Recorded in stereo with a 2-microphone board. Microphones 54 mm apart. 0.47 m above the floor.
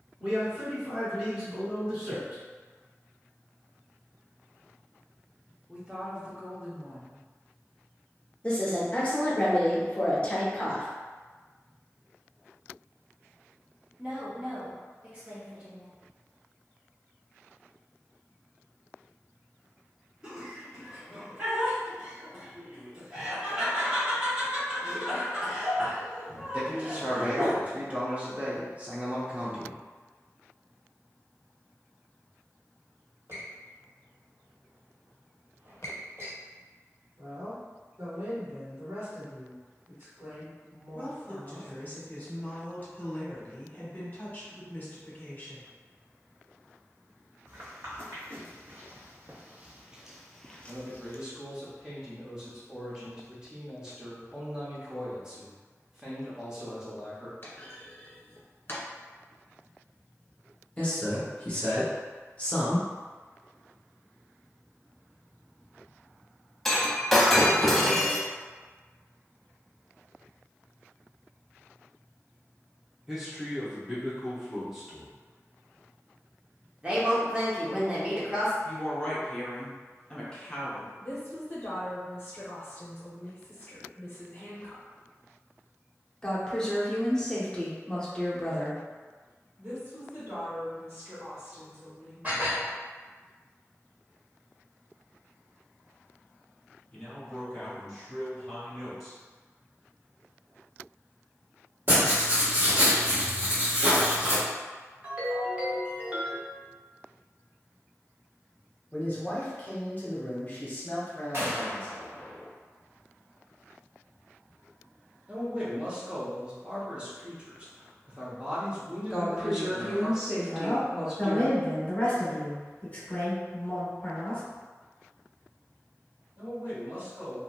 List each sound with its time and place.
0.2 s a man speaking: 20° right (ahead or behind), 2.0 m
5.7 s a woman speaking: 20° right (ahead or behind), 0.8 m
8.4 s a woman speaking: 25° left (ahead or behind), 0.8 m
14.0 s a woman speaking: 25° right (ahead or behind), 0.8 m
20.2 s laughter: 15° right (ahead or behind), 1.3 m
26.5 s a man speaking: 25° right (ahead or behind), 0.8 m
33.3 s a squeak: 50° right (ahead or behind), 1.8 m
35.8 s a squeak: 65° left (ahead or behind), 0.6 m
37.2 s a woman speaking: 40° right (ahead or behind), 1.6 m
40.9 s a woman speaking: 30° left (ahead or behind), 1.1 m
47.5 s footsteps: 50° right (ahead or behind), 1.7 m; by 51.2 s 50° left (ahead or behind), 0.6 m
50.6 s a man speaking: 15° right (ahead or behind), 0.8 m
57.4 s a clunk: 40° left (ahead or behind), 0.8 m
60.8 s a man speaking: 25° left (ahead or behind), 1.3 m
66.7 s breaking glass: 5° left (ahead or behind), 0.6 m
73.1 s a man speaking: 5° right (ahead or behind), 1.0 m
76.8 s a woman speaking: 20° right (ahead or behind), 0.8 m
78.7 s a woman speaking: 20° left (ahead or behind), 0.8 m
81.0 s a woman speaking: 30° left (ahead or behind), 0.8 m
86.2 s a woman speaking: 15° left (ahead or behind), 0.7 m
89.6 s a woman speaking: 40° right (ahead or behind), 1.5 m
92.2 s dishes clattering: 35° right (ahead or behind), 1.3 m
96.9 s a man speaking: 5° left (ahead or behind), 1.4 m
101.9 s writing: 35° right (ahead or behind), 1.7 m
105.0 s a ringtone: 25° right (ahead or behind), 0.9 m
108.9 s a man speaking: 35° left (ahead or behind), 0.9 m
111.3 s a gunshot: 50° right (ahead or behind), 1.6 m
115.3 s a man speaking: 25° right (ahead or behind), 0.8 m
119.1 s a woman speaking: 10° right (ahead or behind), 0.9 m
120.5 s a woman speaking: 30° left (ahead or behind), 1.1 m
126.4 s a man speaking: 45° right (ahead or behind), 1.9 m